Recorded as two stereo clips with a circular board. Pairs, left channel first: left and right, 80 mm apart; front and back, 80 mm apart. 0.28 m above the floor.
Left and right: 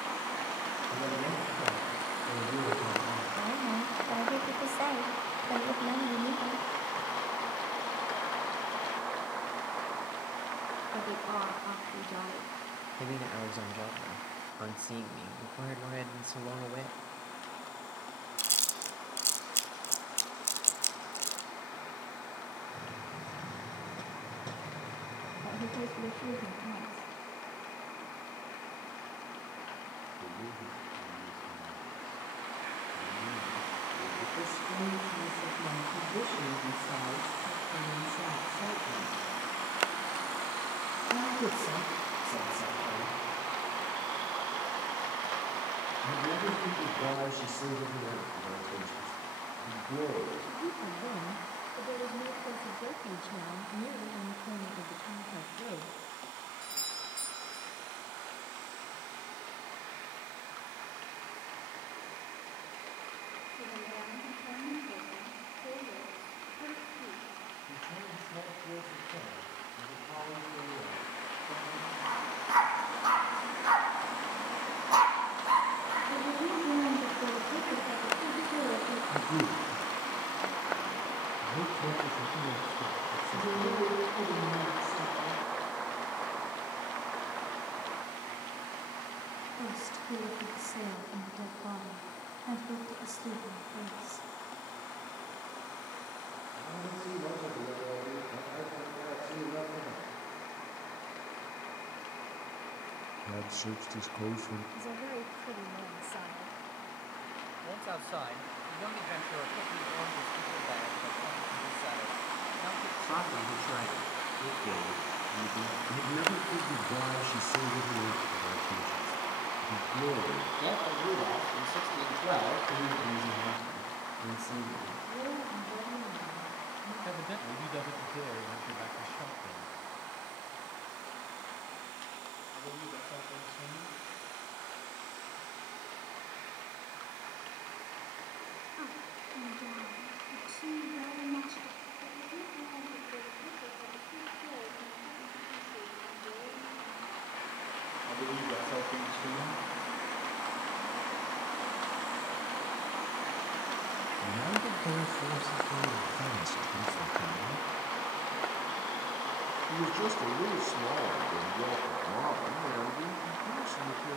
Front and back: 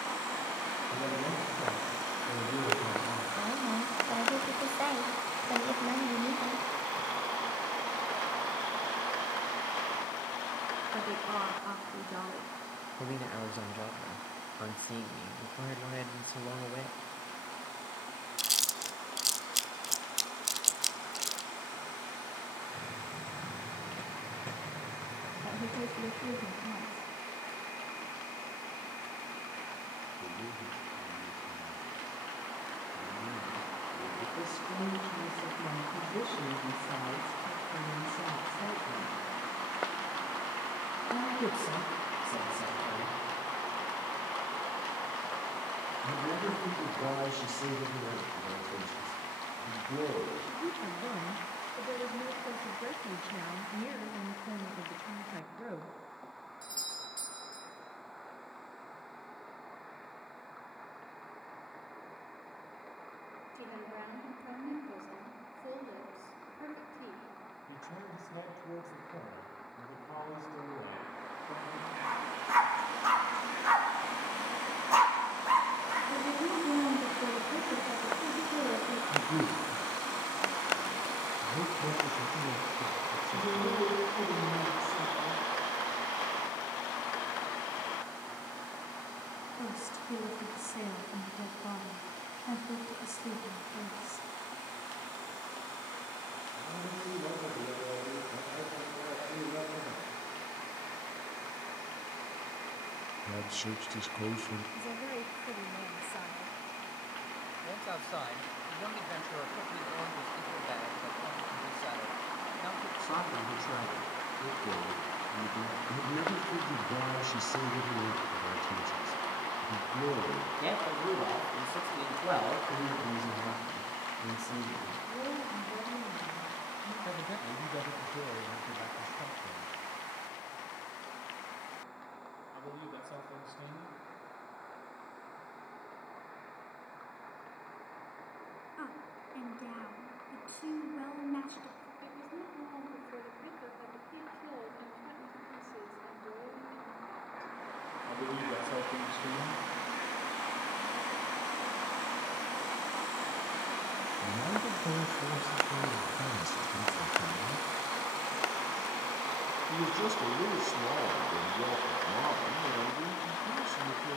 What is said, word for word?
Tadi kita say, taliit lang gini ha. Tadi are after dark. Maybe the hours on Jotna, on seeing me, required why I had been so long away. But he takes the truth in hands. The strangeness of my condition besides kept himself sacred. I would say, said Sapphire. Have you ever think of why she singled me out for my attentions? Whoa. You can learn, but there is no place of refuge now, nearer than the corner of the Turnpike Road. Towards the corner, and the columns go away. Agreed. I hope that is something else. It's a really pretty night, Sapphire. First, he lifted the sail from the dead body and looked at the sleeping face. I've searched this coast for... He's a very pretty man, Sire. Once outside, the young adventurer quickly warmed his into a bag that hung from his saddle. Softly he tried it. It gave. I have never figured why she singled him out for our chances. He gloried. Captain Rudolph in sixteen twelve came to Easy Hoffman and seen him. Evidently, he got at the door and went back to shop him. I believe that's how things seem. Up and down, the two very natural. There was nothing wrong with the liquor, but the big floor from heaven to pieces and very I believe that's how things seem. Why did they force the door of Thomas to keep the family? He was just a little smaller than Walter Marvin, and in comparison with him.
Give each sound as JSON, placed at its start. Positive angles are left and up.
{"t": 0.9, "sound": "a man speaking", "azimuth_deg": -50, "distance_m": 8.5}
{"t": 3.4, "sound": "a woman speaking", "azimuth_deg": -120, "distance_m": 1.7}
{"t": 10.9, "sound": "a woman speaking", "azimuth_deg": -120, "distance_m": 3.0}
{"t": 13.0, "sound": "a man speaking", "azimuth_deg": -40, "distance_m": 1.0}
{"t": 18.4, "sound": "chewing", "azimuth_deg": 95, "distance_m": 1.3}
{"t": 22.7, "sound": "a hiss", "azimuth_deg": 65, "distance_m": 3.5}
{"t": 25.4, "sound": "a woman speaking", "azimuth_deg": 115, "distance_m": 2.5}
{"t": 30.2, "sound": "a man speaking", "azimuth_deg": 100, "distance_m": 3.0}
{"t": 34.4, "sound": "a woman speaking", "azimuth_deg": -30, "distance_m": 7.0}
{"t": 41.1, "sound": "a man speaking", "azimuth_deg": 5, "distance_m": 7.5}
{"t": 46.0, "sound": "a man speaking", "azimuth_deg": -140, "distance_m": 9.5}
{"t": 50.4, "sound": "a woman speaking", "azimuth_deg": 105, "distance_m": 3.5}
{"t": 56.6, "sound": "a doorbell", "azimuth_deg": 10, "distance_m": 8.5}
{"t": 63.5, "sound": "a woman speaking", "azimuth_deg": 130, "distance_m": 6.0}
{"t": 67.7, "sound": "a man speaking", "azimuth_deg": -45, "distance_m": 7.5}
{"t": 72.0, "sound": "a dog barking", "azimuth_deg": -125, "distance_m": 6.5}
{"t": 76.1, "sound": "a woman speaking", "azimuth_deg": -120, "distance_m": 4.0}
{"t": 79.1, "sound": "a man speaking", "azimuth_deg": 150, "distance_m": 3.0}
{"t": 83.3, "sound": "a woman speaking", "azimuth_deg": -50, "distance_m": 7.5}
{"t": 89.6, "sound": "a woman speaking", "azimuth_deg": -50, "distance_m": 3.0}
{"t": 96.6, "sound": "a man speaking", "azimuth_deg": -170, "distance_m": 7.0}
{"t": 103.2, "sound": "a man speaking", "azimuth_deg": 90, "distance_m": 1.3}
{"t": 104.7, "sound": "a woman speaking", "azimuth_deg": -55, "distance_m": 1.3}
{"t": 107.6, "sound": "a man speaking", "azimuth_deg": -55, "distance_m": 1.1}
{"t": 113.0, "sound": "a man speaking", "azimuth_deg": 20, "distance_m": 4.0}
{"t": 115.9, "sound": "a man speaking", "azimuth_deg": 35, "distance_m": 3.5}
{"t": 120.6, "sound": "a man speaking", "azimuth_deg": -115, "distance_m": 3.5}
{"t": 122.7, "sound": "a man speaking", "azimuth_deg": -40, "distance_m": 7.5}
{"t": 125.1, "sound": "a woman speaking", "azimuth_deg": -60, "distance_m": 8.0}
{"t": 127.0, "sound": "a man speaking", "azimuth_deg": -10, "distance_m": 1.5}
{"t": 132.5, "sound": "a man speaking", "azimuth_deg": 160, "distance_m": 6.0}
{"t": 138.8, "sound": "a woman speaking", "azimuth_deg": -65, "distance_m": 3.5}
{"t": 142.0, "sound": "a woman speaking", "azimuth_deg": 130, "distance_m": 6.0}
{"t": 148.0, "sound": "a man speaking", "azimuth_deg": 165, "distance_m": 6.0}
{"t": 154.2, "sound": "a man speaking", "azimuth_deg": 5, "distance_m": 1.7}
{"t": 159.7, "sound": "a man speaking", "azimuth_deg": -140, "distance_m": 3.5}